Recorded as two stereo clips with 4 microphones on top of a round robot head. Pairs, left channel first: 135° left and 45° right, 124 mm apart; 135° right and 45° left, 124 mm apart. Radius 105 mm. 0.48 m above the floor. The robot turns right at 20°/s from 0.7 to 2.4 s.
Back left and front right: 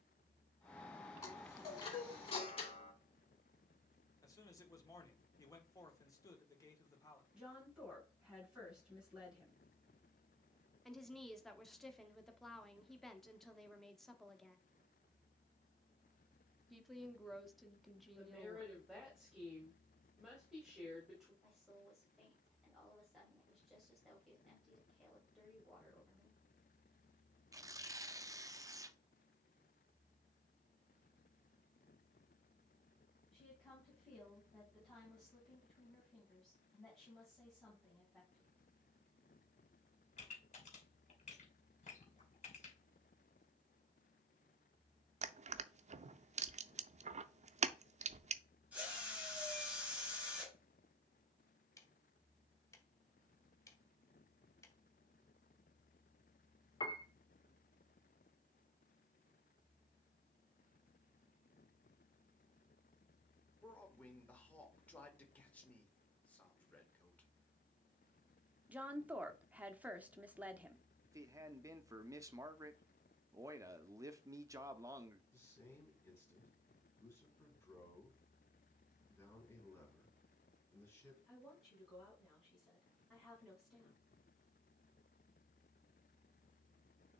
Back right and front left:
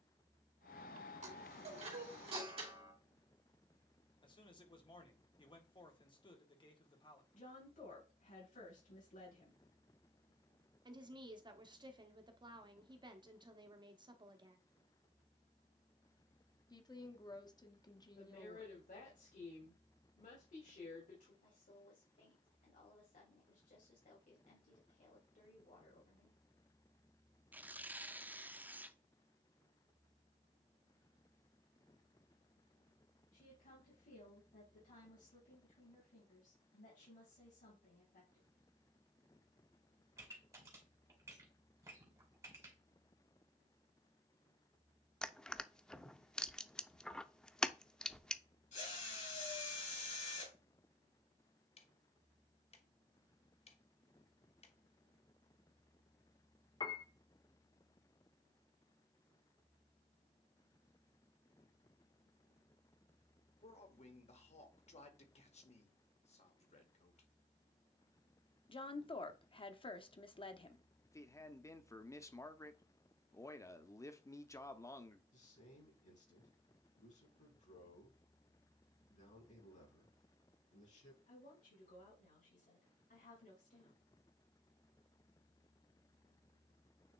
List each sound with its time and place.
1.2 s a chime: 70° left, 3 m; by 2.9 s 90° left, 3 m
4.2 s a man speaking: 170° right, 2.0 m
7.3 s a woman speaking: 125° right, 4.5 m
10.8 s a woman speaking: 50° left, 1.3 m
16.7 s a woman speaking: 135° right, 1.2 m
18.1 s a woman speaking: 130° right, 2.5 m
21.4 s a woman speaking: 135° right, 2.5 m
27.5 s tearing paper: 20° right, 0.7 m
33.3 s a woman speaking: 135° right, 3.5 m
40.1 s a pop: 110° left, 2.5 m
45.2 s crushing: 50° right, 0.5 m
48.7 s a drill: 125° right, 4 m
51.8 s ticking: 160° right, 1.1 m
56.8 s a piano: straight behind, 0.9 m
63.6 s a man speaking: 150° right, 1.9 m
68.7 s a woman speaking: 120° right, 1.1 m
71.0 s a man speaking: 90° right, 0.9 m
75.3 s a man speaking: 155° right, 4.5 m
81.3 s a woman speaking: 135° right, 4.5 m